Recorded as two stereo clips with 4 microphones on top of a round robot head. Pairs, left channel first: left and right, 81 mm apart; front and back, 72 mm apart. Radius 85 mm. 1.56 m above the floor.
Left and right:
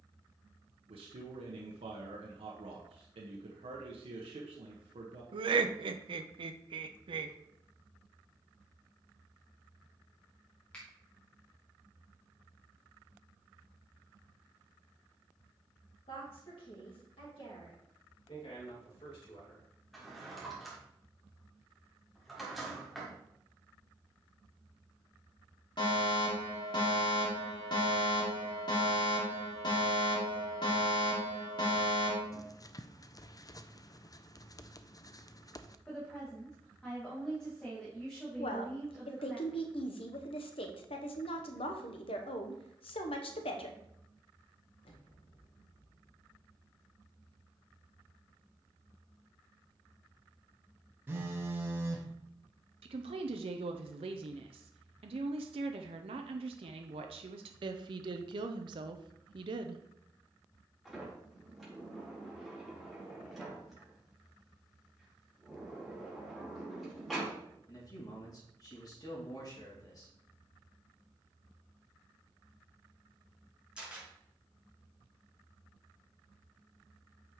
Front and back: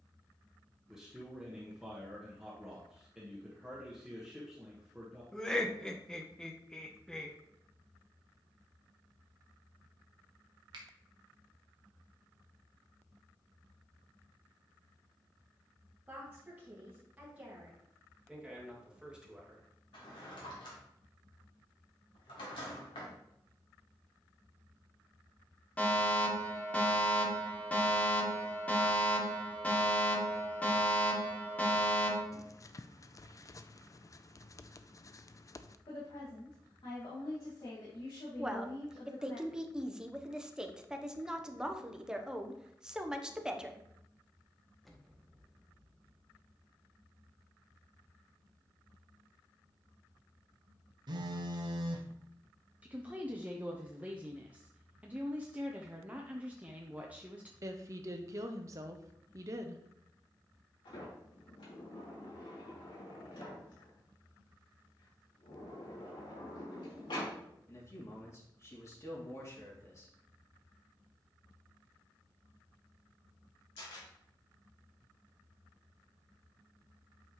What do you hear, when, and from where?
0.9 s a man speaking: 95° right, 1.1 m
5.3 s laughter: 80° right, 0.7 m
10.7 s a finger snap: 170° left, 1.1 m
16.1 s a woman speaking: 110° left, 2 m
18.3 s a man speaking: 105° left, 2.5 m
19.9 s a drawer: straight ahead, 1.6 m
25.8 s a fire alarm: 70° left, 2.5 m
32.3 s writing: 45° left, 0.5 m
35.9 s a woman speaking: 10° left, 2 m
38.4 s a woman speaking: 100° left, 0.9 m
44.9 s an explosion: 90° left, 1.0 m
51.1 s a phone buzzing: 155° right, 0.8 m
52.8 s a woman speaking: 105° right, 0.6 m
57.6 s a woman speaking: 125° right, 0.6 m
60.9 s a sliding door: 5° right, 3.5 m
67.7 s a man speaking: 50° left, 2.5 m
73.8 s a camera shutter: 15° right, 3.5 m